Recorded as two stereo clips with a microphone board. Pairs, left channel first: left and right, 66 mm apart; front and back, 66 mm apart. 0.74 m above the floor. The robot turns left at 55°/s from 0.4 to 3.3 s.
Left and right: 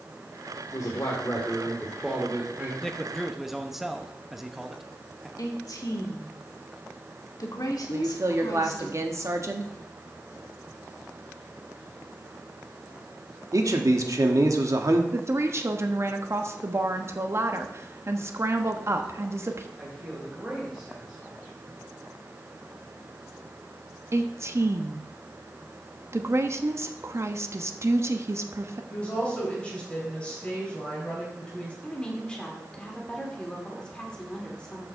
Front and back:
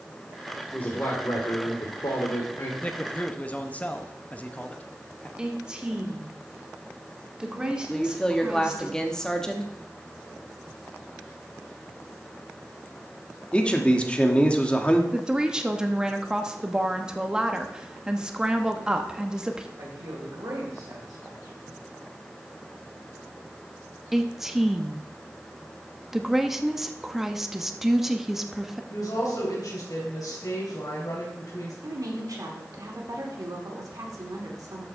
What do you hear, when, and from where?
0.7 s a man speaking: 70° left, 1.8 m; by 2.7 s 40° right, 1.8 m
2.8 s a man speaking: 15° left, 0.8 m; by 5.3 s 15° right, 0.8 m
5.4 s a woman speaking: 105° left, 1.7 m
7.9 s a woman speaking: 75° right, 1.3 m
13.5 s a man speaking: 70° right, 1.3 m
15.1 s a woman speaking: 105° right, 1.0 m
19.8 s a man speaking: 170° right, 4 m
24.1 s a woman speaking: 95° right, 0.9 m
28.9 s a woman speaking: 15° left, 3.5 m
31.8 s a woman speaking: 165° left, 2.5 m